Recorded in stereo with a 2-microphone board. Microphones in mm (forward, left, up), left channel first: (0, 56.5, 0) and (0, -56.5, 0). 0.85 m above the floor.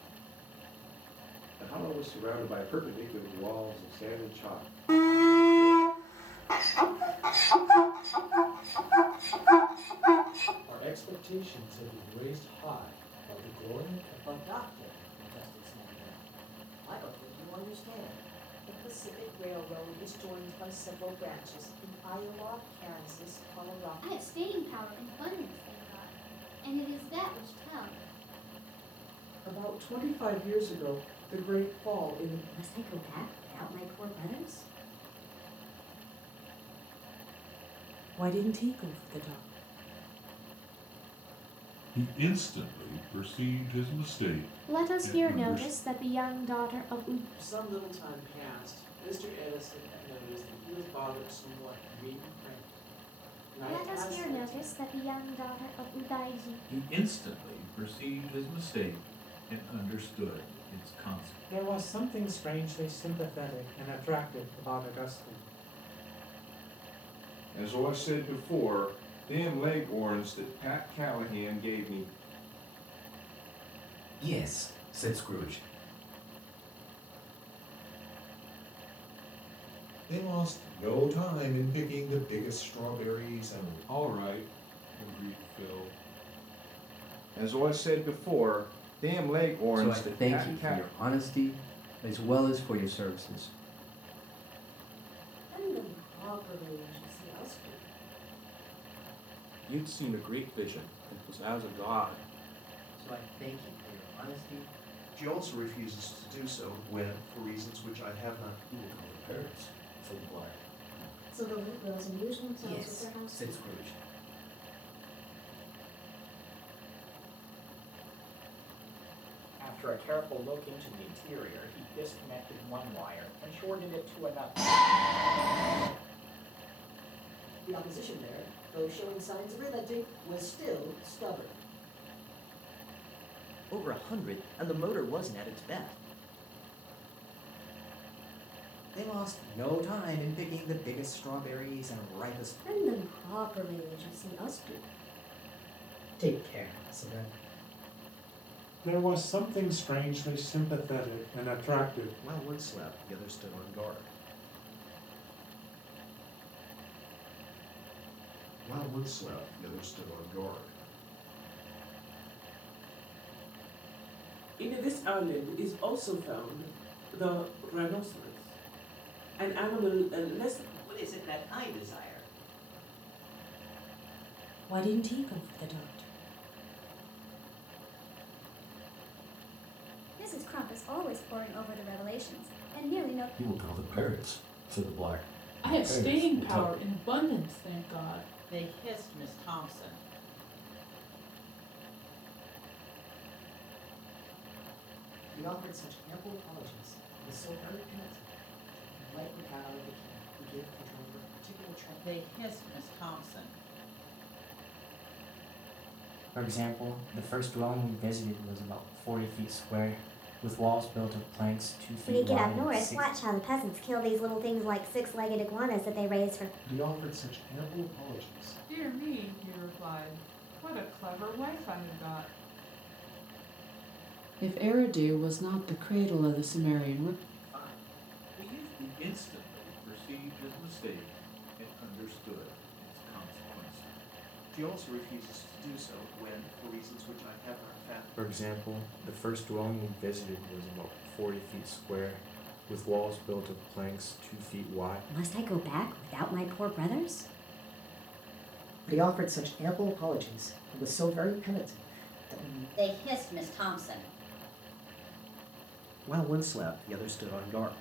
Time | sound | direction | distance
1.6 | a man speaking | 35° right (ahead or behind) | 1.2 m
4.9 | a shout | 25° left (ahead or behind) | 0.7 m
10.7 | a man speaking | 60° left (ahead or behind) | 1.5 m
14.2 | a man speaking | 40° right (ahead or behind) | 2.5 m
18.7 | a woman speaking | 15° left (ahead or behind) | 2.5 m
24.0 | a woman speaking | 35° right (ahead or behind) | 1.5 m
29.4 | a woman speaking | 15° right (ahead or behind) | 2 m
32.5 | a woman speaking | 5° right (ahead or behind) | 2 m
38.2 | a woman speaking | 20° right (ahead or behind) | 0.8 m
42.0 | a man speaking | 75° left (ahead or behind) | 1.9 m
44.7 | a woman speaking | centre (ahead or behind) | 0.6 m
47.4 | a woman speaking | 10° left (ahead or behind) | 2.5 m
53.7 | a woman speaking | 25° left (ahead or behind) | 0.9 m
56.7 | a man speaking | 20° left (ahead or behind) | 2.5 m
61.5 | a man speaking | 25° left (ahead or behind) | 1.7 m
67.5 | a man speaking | 60° left (ahead or behind) | 1.2 m
74.2 | a man speaking | 25° left (ahead or behind) | 2.5 m
80.1 | a man speaking | 75° left (ahead or behind) | 1.2 m
83.9 | a man speaking | 40° left (ahead or behind) | 1.3 m
87.4 | a man speaking | 35° right (ahead or behind) | 0.6 m
89.8 | a man speaking | 25° left (ahead or behind) | 0.9 m
95.5 | a woman speaking | 15° left (ahead or behind) | 3 m
99.7 | a man speaking | 40° right (ahead or behind) | 0.7 m
103.0 | a man speaking | 5° left (ahead or behind) | 1.7 m
105.2 | a man speaking | 30° left (ahead or behind) | 2 m
108.7 | a man speaking | 30° left (ahead or behind) | 2 m
111.3 | a woman speaking | 20° right (ahead or behind) | 2 m
112.6 | a man speaking | 10° right (ahead or behind) | 1.8 m
119.6 | a man speaking | 15° right (ahead or behind) | 2.5 m
124.6 | a shout | 5° right (ahead or behind) | 1.0 m
127.7 | a man speaking | 10° right (ahead or behind) | 2.5 m
133.7 | a man speaking | 10° left (ahead or behind) | 0.7 m
138.9 | a man speaking | 25° left (ahead or behind) | 1.1 m
142.7 | a woman speaking | 5° right (ahead or behind) | 1.0 m
146.2 | a man speaking | 5° right (ahead or behind) | 2.5 m
148.8 | a man speaking | 45° left (ahead or behind) | 1.5 m
152.2 | a man speaking | 10° left (ahead or behind) | 0.8 m
158.7 | a man speaking | 5° right (ahead or behind) | 1.9 m
164.6 | a woman speaking | 20° right (ahead or behind) | 2 m
170.7 | a man speaking | 15° left (ahead or behind) | 3 m
174.7 | a woman speaking | 55° left (ahead or behind) | 0.9 m
180.2 | a woman speaking | 20° left (ahead or behind) | 0.8 m
183.4 | a man speaking | 30° right (ahead or behind) | 1.2 m
185.6 | a woman speaking | 50° left (ahead or behind) | 1.3 m
188.5 | a woman speaking | 30° right (ahead or behind) | 0.8 m
195.3 | a man speaking | 20° left (ahead or behind) | 2.5 m
202.0 | a woman speaking | 25° left (ahead or behind) | 0.9 m
206.3 | a man speaking | 30° right (ahead or behind) | 1.2 m
212.1 | a woman speaking | 5° left (ahead or behind) | 0.8 m
216.7 | a man speaking | 60° left (ahead or behind) | 1.9 m
218.7 | a woman speaking | 30° right (ahead or behind) | 1.1 m
224.4 | a woman speaking | 50° right (ahead or behind) | 0.5 m
227.2 | a man speaking | 25° right (ahead or behind) | 2.0 m
228.8 | a man speaking | 25° right (ahead or behind) | 1.4 m
234.5 | a man speaking | 35° right (ahead or behind) | 1.0 m
238.2 | a man speaking | 5° left (ahead or behind) | 0.5 m
245.1 | a woman speaking | centre (ahead or behind) | 0.5 m
248.9 | a man speaking | 15° right (ahead or behind) | 1.0 m
252.8 | a woman speaking | 30° right (ahead or behind) | 1.7 m
256.1 | a man speaking | 20° right (ahead or behind) | 0.6 m